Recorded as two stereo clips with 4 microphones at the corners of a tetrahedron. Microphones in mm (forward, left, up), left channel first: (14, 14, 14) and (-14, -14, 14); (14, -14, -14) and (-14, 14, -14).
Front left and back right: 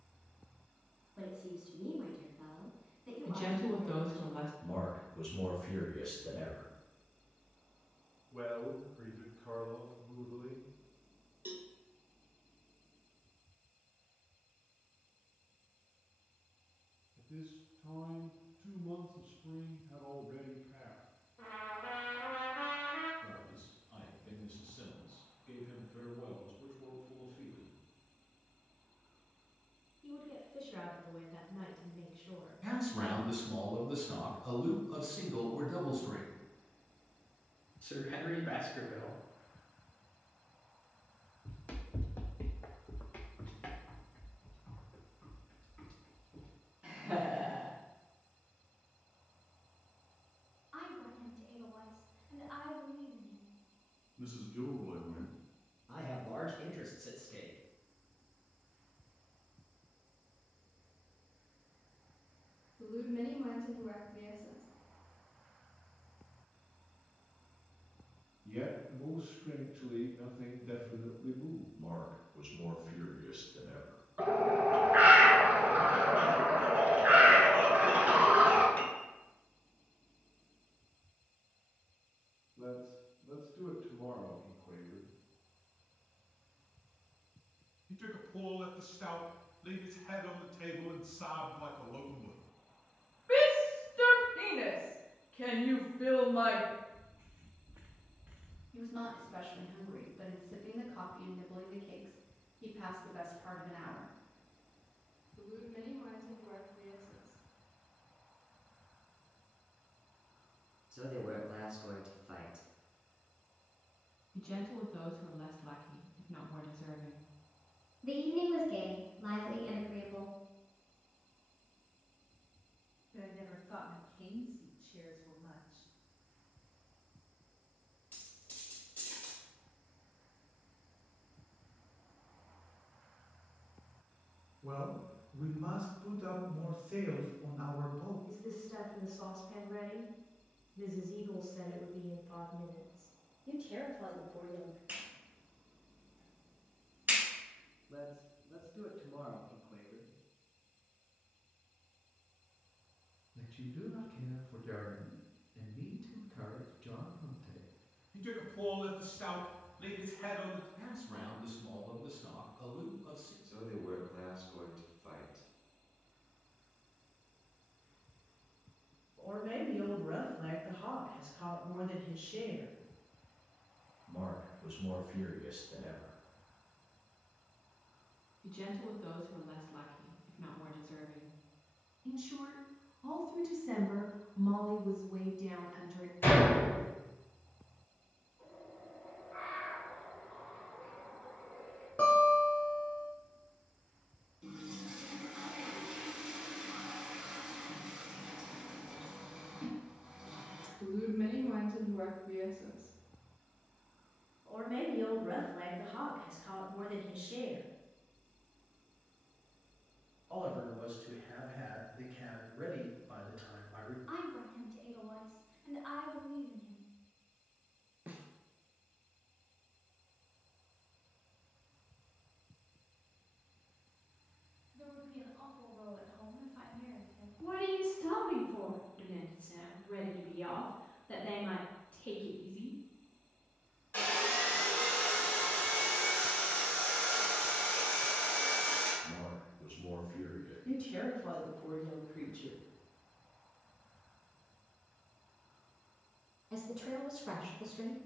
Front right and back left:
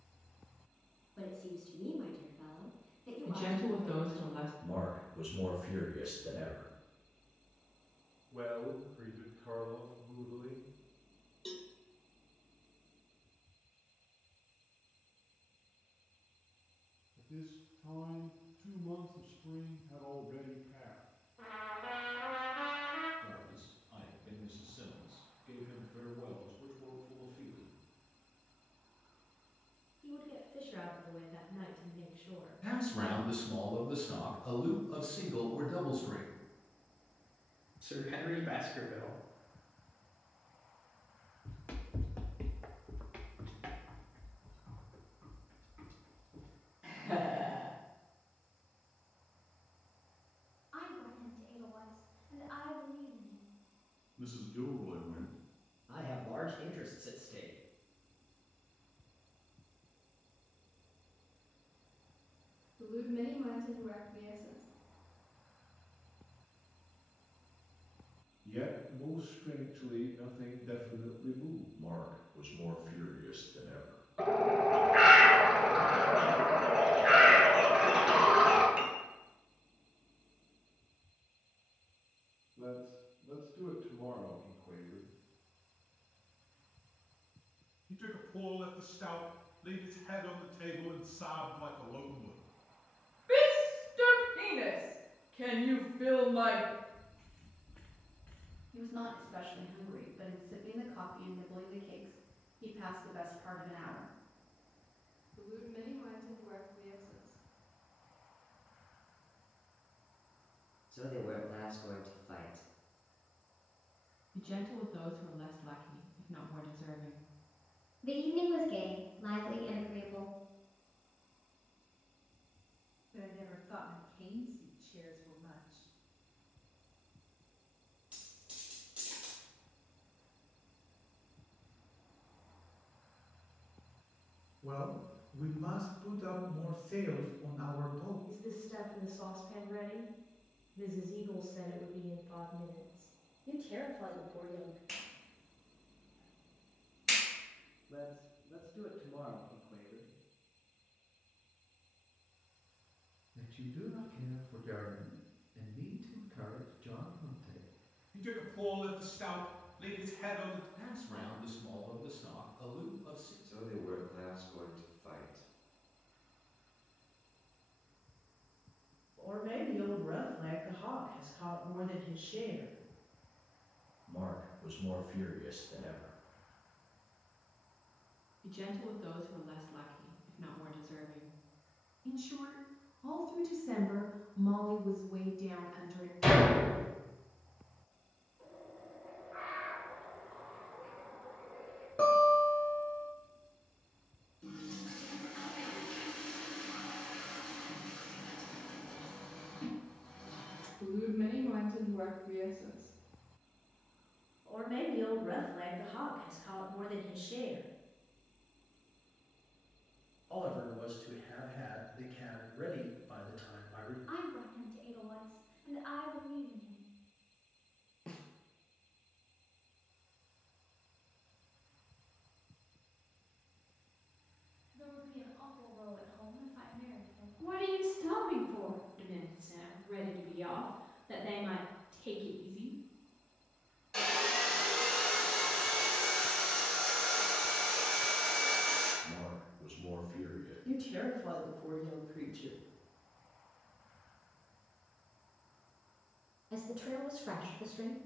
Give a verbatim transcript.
But it seems to me, my dear fellow, that you ought to Gentle with those who are less. Mark was more furious than ever. Well, greeted Karlov moodily. At this time, two months of spring had already passed. Boris, I and Missus Simmons gave him farewells which were full of feeling. He would get Fisher out of the way that night and make sure. Pass round the small of the stock a loop of single or double string. Sir Henry Baskerville. I brought him to Edelweiss, and I believe in him. Missus Gilroy went. I have large interests at stake. Delude many minds into acquiescence. Yet most strangely nothing definitely moved. Mark was more furious than ever. Let's, let's do it tomorrow, he quavered. He took a pull at the stout, laid his head on the table, and sobbed like a locomotive. Mister Penis! Can you fill my... He was not especially hungry, but in sipping the coffee and nibbling the cakes, he passed the best part of an hour. Delude many minds into acquiescence. So they were at last going to fight. Be gentle with those who are less lucky, if not more deserving. The evening was gay, lively, and agreeable. But I never thought my cane seat chairs were much. Well, we must put up more sails on our boat. Is the stuff in the saucepan ready? Missus Eagle said it would be in five minutes. You terrified the poor young... Let's, let's do it tomorrow, he quavered. That you do not care for German and mean to encourage John Conte. He took a pull at the stout, laid his head on the... Pass round the small of the stock a loop of six... So they were at last going to fight. Or maybe old Roughleg the Hawk has caught more than his share. Mark was more furious than ever. Be gentle with those who are less lucky, if not more deserving. In short, all through December, Molly was weighed down under... Delude many minds into acquiescence. Or maybe old Roughleg the Hawk has caught more than his share. Oliver was to have had the cabin ready by the time I returned. I brought him to Edelweiss, and I believe in him. There would be an awful row at home if I married him. What are you stopping for? Demanded Sam, ready to be off, that they might take it easy. Mark was more furious. You terrified the poor young creature. As the trail was fresh, the strength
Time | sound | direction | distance
1.2 | a woman speaking | 115° right | 1.3 m
3.2 | a woman speaking | 110° left | 1.4 m
4.6 | a man speaking | 90° left | 1.4 m
8.3 | a man speaking | 100° left | 1.5 m
11.4 | a cowbell | 130° right | 0.6 m
17.2 | a man speaking | 95° right | 1.8 m
21.4 | a trumpet | 55° left | 1.4 m
23.2 | a man speaking | 95° left | 1.9 m
30.0 | a woman speaking | 30° right | 1.4 m
32.6 | a man speaking | 55° right | 1.3 m
37.8 | a man speaking | 80° left | 1.9 m
41.5 | running footsteps | 15° right | 0.7 m
46.8 | laughter | 175° right | 1.5 m
50.7 | a woman speaking | 65° right | 1.4 m
54.2 | a man speaking | 110° right | 1.2 m
55.9 | a man speaking | 120° left | 1.1 m
62.8 | a woman speaking | 80° left | 1.4 m
68.5 | a man speaking | 150° right | 1.1 m
71.8 | a man speaking | 165° left | 1.3 m
74.2 | a bird | 155° right | 0.8 m
78.8 | a piano | 80° left | 0.6 m
82.6 | a man speaking | 170° left | 2.0 m
87.9 | a man speaking | 20° right | 1.6 m
93.3 | a shout | 75° left | 1.8 m
96.7 | footsteps | 155° right | 1.2 m
98.7 | a woman speaking | 115° left | 1.5 m
105.4 | a woman speaking | 20° right | 1.0 m
110.9 | a man speaking | 85° right | 1.6 m
114.3 | a woman speaking | 20° right | 1.5 m
118.0 | a woman speaking | 75° right | 1.8 m
123.1 | a woman speaking | 20° left | 1.6 m
128.1 | a dropped coin | 75° left | 1.9 m
134.6 | a man speaking | 125° right | 1.7 m
138.2 | a woman speaking | 25° right | 1.4 m
143.5 | a woman speaking | 165° left | 1.7 m
144.9 | a clap | 135° right | 1.3 m
147.9 | a man speaking | 70° right | 1.5 m
153.3 | a man speaking | 115° left | 1.4 m
158.1 | a man speaking | 20° left | 1.8 m
160.8 | a man speaking | 50° right | 1.4 m
163.4 | a man speaking | 90° right | 1.7 m
169.2 | a woman speaking | 175° left | 2.0 m
174.1 | a man speaking | 170° right | 1.2 m
178.4 | a woman speaking | 45° left | 1.2 m
182.1 | a woman speaking | 150° right | 1.0 m
186.2 | a door slam | 40° left | 2.0 m
188.4 | a bird | 90° left | 1.7 m
192.0 | a guitar | 5° left | 1.0 m
194.4 | a toilet flushing | 90° right | 0.8 m
200.8 | a woman speaking | 170° left | 1.9 m
204.4 | a woman speaking | 175° right | 1.9 m
210.3 | a man speaking | 100° right | 1.4 m
214.1 | a woman speaking | 50° right | 1.1 m
218.1 | a snare drum | 110° right | 0.6 m
224.7 | a woman speaking | 175° left | 1.8 m
227.4 | a woman speaking | 80° left | 1.7 m
233.9 | sawing | 35° left | 1.6 m
239.0 | a man speaking | 20° left | 1.9 m
240.7 | a woman speaking | 40° left | 1.4 m
246.5 | a woman speaking | 165° left | 1.6 m